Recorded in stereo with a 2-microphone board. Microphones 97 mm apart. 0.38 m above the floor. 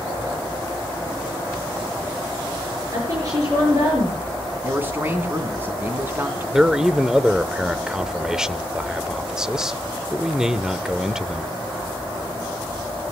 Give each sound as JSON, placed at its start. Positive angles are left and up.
{"t": 2.9, "sound": "a woman speaking", "side_deg": -40, "distance_m": 6.0}
{"t": 4.6, "sound": "a man speaking", "side_deg": -20, "distance_m": 3.0}
{"t": 6.5, "sound": "a man speaking", "side_deg": -5, "distance_m": 0.8}